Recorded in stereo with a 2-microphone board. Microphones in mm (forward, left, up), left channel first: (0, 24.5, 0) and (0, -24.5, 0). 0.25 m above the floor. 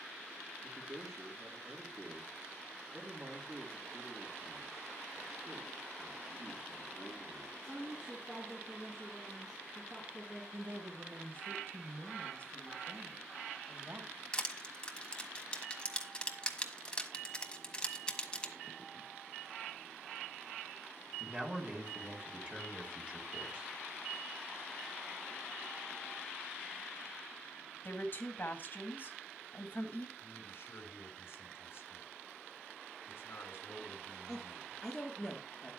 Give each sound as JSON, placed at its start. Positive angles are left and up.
{"t": 0.6, "sound": "a man speaking", "side_deg": -75, "distance_m": 3.5}
{"t": 7.6, "sound": "a woman speaking", "side_deg": -10, "distance_m": 3.0}
{"t": 10.5, "sound": "a woman speaking", "side_deg": -65, "distance_m": 3.5}
{"t": 14.3, "sound": "crushing", "side_deg": 20, "distance_m": 1.3}
{"t": 21.2, "sound": "a man speaking", "side_deg": -25, "distance_m": 2.5}
{"t": 27.8, "sound": "a woman speaking", "side_deg": 45, "distance_m": 1.9}
{"t": 30.2, "sound": "a man speaking", "side_deg": 55, "distance_m": 3.0}
{"t": 34.3, "sound": "a woman speaking", "side_deg": 5, "distance_m": 4.0}